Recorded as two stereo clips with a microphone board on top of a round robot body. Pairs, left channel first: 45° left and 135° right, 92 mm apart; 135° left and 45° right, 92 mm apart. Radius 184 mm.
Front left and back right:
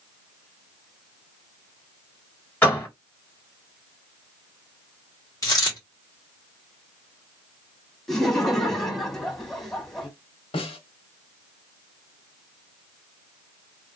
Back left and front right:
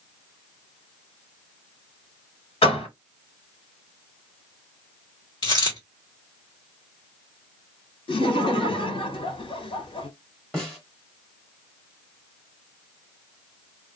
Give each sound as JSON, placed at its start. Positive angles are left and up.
{"t": 2.6, "sound": "a door slam", "azimuth_deg": 120, "distance_m": 1.4}
{"t": 5.4, "sound": "a dropped coin", "azimuth_deg": 100, "distance_m": 0.7}
{"t": 8.1, "sound": "laughter", "azimuth_deg": 130, "distance_m": 1.5}
{"t": 10.5, "sound": "a snare drum", "azimuth_deg": 50, "distance_m": 0.9}